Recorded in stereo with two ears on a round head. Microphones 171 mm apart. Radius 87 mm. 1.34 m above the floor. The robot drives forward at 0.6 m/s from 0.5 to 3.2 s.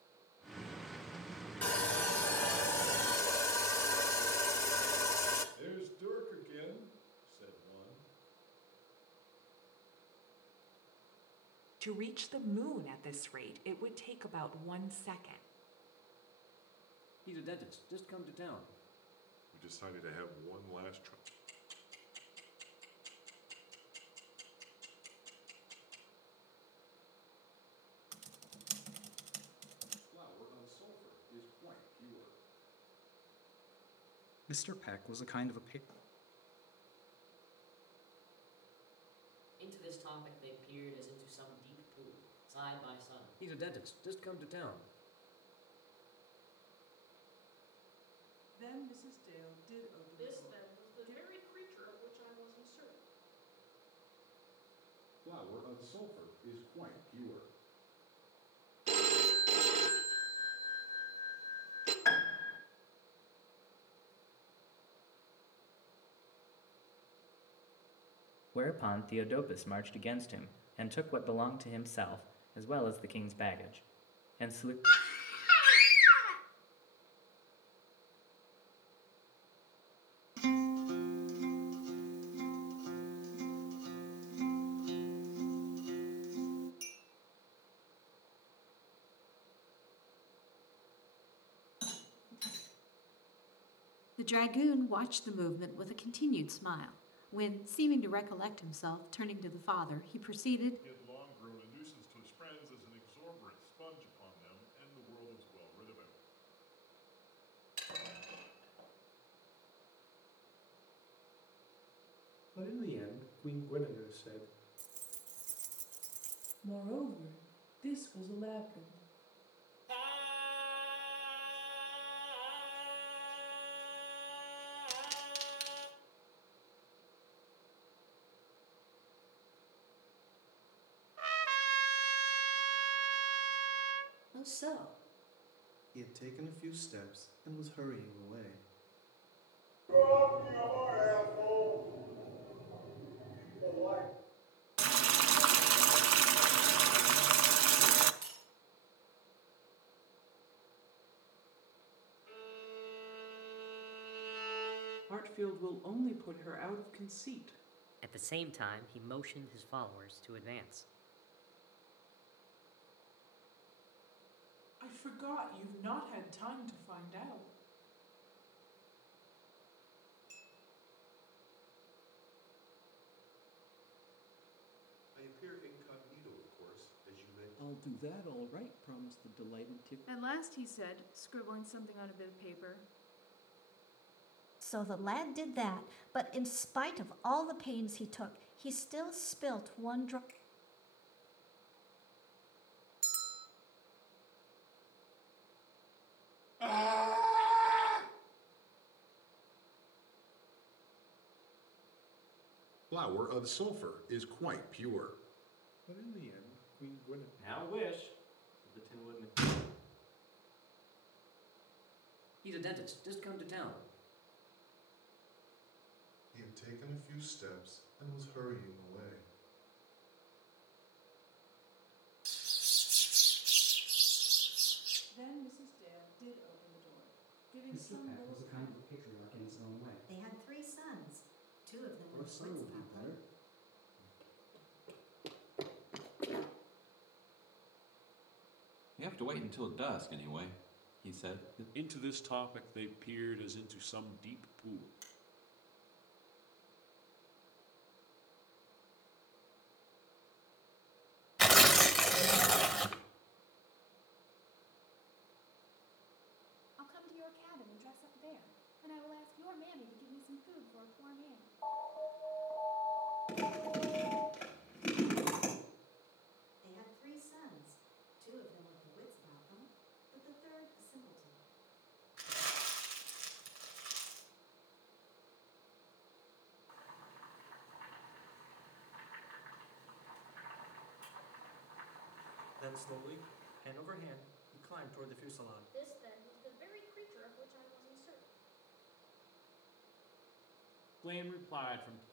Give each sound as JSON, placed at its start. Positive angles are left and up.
{"t": 1.6, "sound": "sawing", "side_deg": 10, "distance_m": 1.5}
{"t": 5.5, "sound": "a man speaking", "side_deg": -70, "distance_m": 4.5}
{"t": 11.8, "sound": "a woman speaking", "side_deg": -75, "distance_m": 1.0}
{"t": 17.3, "sound": "a man speaking", "side_deg": 60, "distance_m": 0.8}
{"t": 19.5, "sound": "a man speaking", "side_deg": -80, "distance_m": 1.1}
{"t": 21.2, "sound": "ticking", "side_deg": -20, "distance_m": 1.8}
{"t": 28.1, "sound": "typing on a keyboard", "side_deg": -35, "distance_m": 0.6}
{"t": 30.1, "sound": "a man speaking", "side_deg": -30, "distance_m": 7.0}
{"t": 34.5, "sound": "a man speaking", "side_deg": 60, "distance_m": 0.5}
{"t": 35.9, "sound": "a bird", "side_deg": 0, "distance_m": 4.0}
{"t": 39.6, "sound": "a man speaking", "side_deg": -55, "distance_m": 5.5}
{"t": 43.4, "sound": "a man speaking", "side_deg": 55, "distance_m": 0.8}
{"t": 48.5, "sound": "a woman speaking", "side_deg": -85, "distance_m": 3.0}
{"t": 50.2, "sound": "a woman speaking", "side_deg": -50, "distance_m": 6.0}
{"t": 55.2, "sound": "a man speaking", "side_deg": -40, "distance_m": 2.5}
{"t": 58.9, "sound": "a phone ringing", "side_deg": -35, "distance_m": 1.0}
{"t": 62.0, "sound": "a piano", "side_deg": 15, "distance_m": 1.9}
{"t": 68.5, "sound": "a man speaking", "side_deg": 35, "distance_m": 0.7}
{"t": 74.8, "sound": "a scream", "side_deg": 45, "distance_m": 0.6}
{"t": 80.4, "sound": "a guitar", "side_deg": -60, "distance_m": 0.8}
{"t": 86.8, "sound": "a clink", "side_deg": -65, "distance_m": 3.0}
{"t": 91.8, "sound": "a rattle", "side_deg": 5, "distance_m": 6.0}
{"t": 94.2, "sound": "a woman speaking", "side_deg": 80, "distance_m": 0.7}
{"t": 100.8, "sound": "a man speaking", "side_deg": 15, "distance_m": 3.0}
{"t": 107.8, "sound": "dishes clattering", "side_deg": -85, "distance_m": 4.0}
{"t": 112.5, "sound": "a man speaking", "side_deg": 15, "distance_m": 3.5}
{"t": 114.8, "sound": "keys jangling", "side_deg": -40, "distance_m": 0.7}
{"t": 116.6, "sound": "a woman speaking", "side_deg": 10, "distance_m": 7.0}
{"t": 119.9, "sound": "singing", "side_deg": -65, "distance_m": 2.5}
{"t": 124.9, "sound": "a pop", "side_deg": -35, "distance_m": 1.6}
{"t": 131.2, "sound": "a trumpet", "side_deg": -90, "distance_m": 0.7}
{"t": 134.3, "sound": "a woman speaking", "side_deg": -50, "distance_m": 3.0}
{"t": 135.9, "sound": "a man speaking", "side_deg": -45, "distance_m": 2.0}
{"t": 139.9, "sound": "a shout", "side_deg": -45, "distance_m": 4.5}
{"t": 144.8, "sound": "boiling", "side_deg": -80, "distance_m": 0.6}
{"t": 148.2, "sound": "breaking glass", "side_deg": -75, "distance_m": 6.5}
{"t": 152.3, "sound": "a violin", "side_deg": -85, "distance_m": 5.5}
{"t": 155.1, "sound": "a woman speaking", "side_deg": -15, "distance_m": 2.5}
{"t": 158.0, "sound": "a man speaking", "side_deg": -55, "distance_m": 0.6}
{"t": 164.8, "sound": "a woman speaking", "side_deg": -35, "distance_m": 3.0}
{"t": 170.3, "sound": "a clink", "side_deg": -20, "distance_m": 4.5}
{"t": 175.2, "sound": "a man speaking", "side_deg": -65, "distance_m": 4.0}
{"t": 177.6, "sound": "a woman speaking", "side_deg": 45, "distance_m": 0.7}
{"t": 180.1, "sound": "a woman speaking", "side_deg": 75, "distance_m": 0.7}
{"t": 184.6, "sound": "a woman speaking", "side_deg": 5, "distance_m": 0.6}
{"t": 190.3, "sound": "a finger snap", "side_deg": 5, "distance_m": 3.5}
{"t": 193.0, "sound": "a bell", "side_deg": -30, "distance_m": 0.9}
{"t": 196.6, "sound": "a scream", "side_deg": -5, "distance_m": 3.5}
{"t": 202.9, "sound": "a man speaking", "side_deg": -85, "distance_m": 1.2}
{"t": 205.9, "sound": "a man speaking", "side_deg": 50, "distance_m": 1.1}
{"t": 207.4, "sound": "a man speaking", "side_deg": 10, "distance_m": 4.5}
{"t": 209.4, "sound": "a door slam", "side_deg": -75, "distance_m": 7.5}
{"t": 212.4, "sound": "a man speaking", "side_deg": -60, "distance_m": 2.0}
{"t": 216.3, "sound": "a man speaking", "side_deg": -55, "distance_m": 6.0}
{"t": 222.2, "sound": "a bird", "side_deg": -75, "distance_m": 1.4}
{"t": 225.1, "sound": "a woman speaking", "side_deg": -15, "distance_m": 7.5}
{"t": 227.7, "sound": "a man speaking", "side_deg": -85, "distance_m": 7.5}
{"t": 230.1, "sound": "a woman speaking", "side_deg": -75, "distance_m": 5.5}
{"t": 232.1, "sound": "a man speaking", "side_deg": -90, "distance_m": 4.0}
{"t": 234.2, "sound": "running footsteps", "side_deg": -60, "distance_m": 3.0}
{"t": 239.0, "sound": "a man speaking", "side_deg": -30, "distance_m": 1.6}
{"t": 241.8, "sound": "a man speaking", "side_deg": -60, "distance_m": 0.9}
{"t": 245.0, "sound": "a finger snap", "side_deg": -25, "distance_m": 3.0}
{"t": 251.4, "sound": "tearing paper", "side_deg": 0, "distance_m": 0.5}
{"t": 256.8, "sound": "a woman speaking", "side_deg": -20, "distance_m": 2.5}
{"t": 261.6, "sound": "an alarm", "side_deg": 10, "distance_m": 4.0}
{"t": 263.3, "sound": "chewing", "side_deg": 5, "distance_m": 4.0}
{"t": 266.6, "sound": "a woman speaking", "side_deg": -55, "distance_m": 7.0}
{"t": 272.2, "sound": "crumpling", "side_deg": -75, "distance_m": 3.0}
{"t": 276.7, "sound": "boiling", "side_deg": -70, "distance_m": 7.5}
{"t": 282.6, "sound": "a man speaking", "side_deg": -85, "distance_m": 1.9}
{"t": 285.7, "sound": "a woman speaking", "side_deg": -15, "distance_m": 4.0}
{"t": 291.0, "sound": "a man speaking", "side_deg": 20, "distance_m": 1.4}